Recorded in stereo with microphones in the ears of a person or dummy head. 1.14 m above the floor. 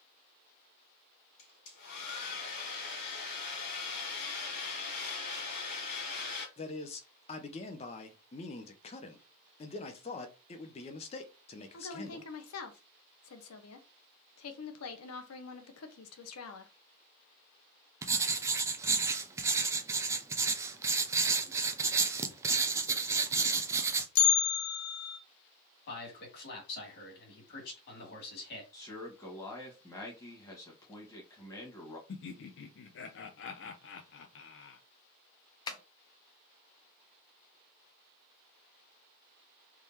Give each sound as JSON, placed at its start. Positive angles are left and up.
{"t": 1.4, "sound": "a hair dryer", "side_deg": 65, "distance_m": 2.5}
{"t": 6.6, "sound": "a man speaking", "side_deg": 25, "distance_m": 0.6}
{"t": 11.7, "sound": "a woman speaking", "side_deg": 80, "distance_m": 0.8}
{"t": 18.0, "sound": "writing", "side_deg": -10, "distance_m": 0.5}
{"t": 24.1, "sound": "a bell", "side_deg": 75, "distance_m": 0.7}
{"t": 25.9, "sound": "a man speaking", "side_deg": 65, "distance_m": 2.5}
{"t": 28.7, "sound": "a man speaking", "side_deg": 10, "distance_m": 1.4}
{"t": 32.1, "sound": "laughter", "side_deg": 60, "distance_m": 0.5}
{"t": 35.7, "sound": "tapping", "side_deg": 30, "distance_m": 0.8}